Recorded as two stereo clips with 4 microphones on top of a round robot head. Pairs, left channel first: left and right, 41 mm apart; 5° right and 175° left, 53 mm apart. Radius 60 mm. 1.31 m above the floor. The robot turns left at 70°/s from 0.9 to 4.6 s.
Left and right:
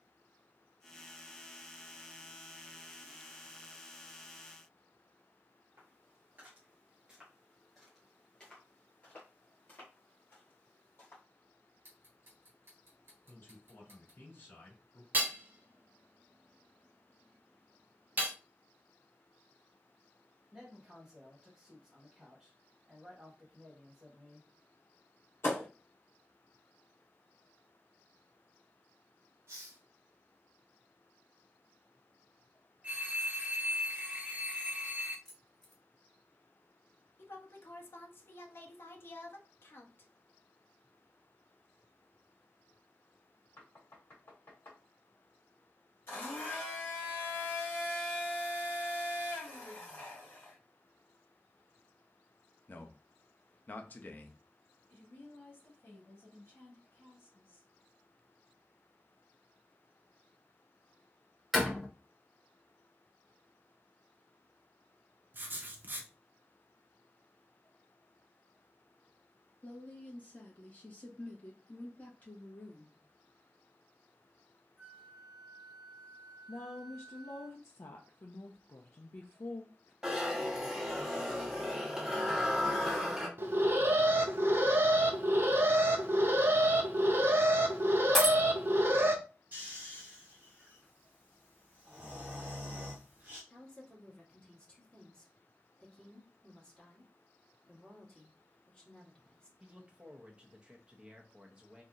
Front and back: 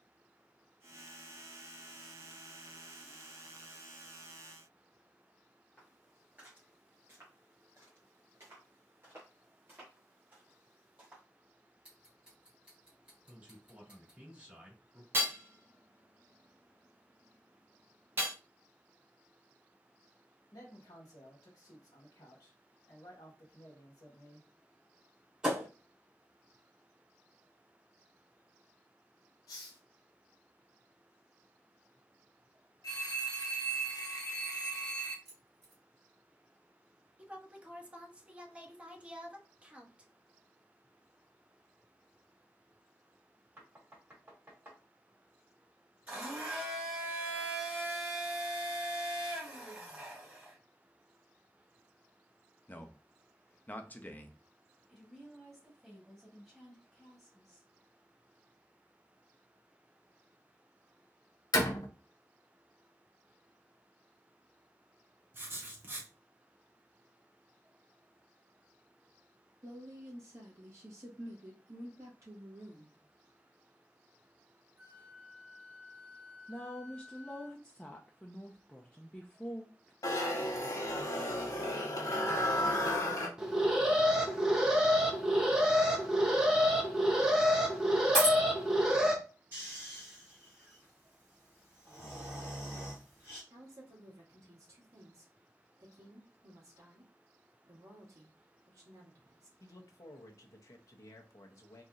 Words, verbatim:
Those who pull up on the king's side. Ned and Conseil took seats on the couch, and right off the Canadian suddenly... He probably corresponds to the young lady's idea of a count. No, not today. It realized the fables of enchanted castles. Slowly and sadly she submitted and went back to her room. Now, Mister Lowe had sat for Northbroughton before... Alice at the Louvre contains two things. The king, who must die, and royalty, which never dies. He looked forward to the trip to the airport as a way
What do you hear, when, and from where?
5.8 s footsteps: 105° right, 1.7 m; by 11.2 s 120° left, 2.5 m
11.8 s ticking: 110° right, 1.5 m
13.3 s a man speaking: 115° left, 2 m
15.1 s hammering: 125° right, 0.7 m
20.5 s a man speaking: 15° right, 1.5 m
25.4 s a thud: 105° left, 1.8 m
29.5 s a hiss: 40° right, 0.5 m
32.8 s a phone ringing: 20° right, 0.6 m
35.2 s keys jangling: 170° left, 2 m
37.2 s a woman speaking: 110° left, 1.0 m
43.6 s knocking: 125° left, 2 m
46.1 s a blender: 115° left, 2.5 m
52.7 s a man speaking: 55° left, 0.7 m
54.9 s a woman speaking: 95° left, 1.4 m
61.5 s a door slam: straight ahead, 0.7 m
65.3 s writing: 125° right, 0.7 m
69.6 s a woman speaking: 145° left, 1.5 m
74.8 s a flute: 170° left, 2.5 m
76.5 s a woman speaking: 75° left, 0.5 m
80.0 s a zipper: 10° right, 1.1 m
83.4 s an alarm: 105° right, 0.7 m
88.2 s breaking glass: 175° left, 2.5 m
89.5 s snoring: 120° right, 1.5 m
93.5 s a woman speaking: 160° left, 2.0 m
99.6 s a man speaking: 20° right, 0.8 m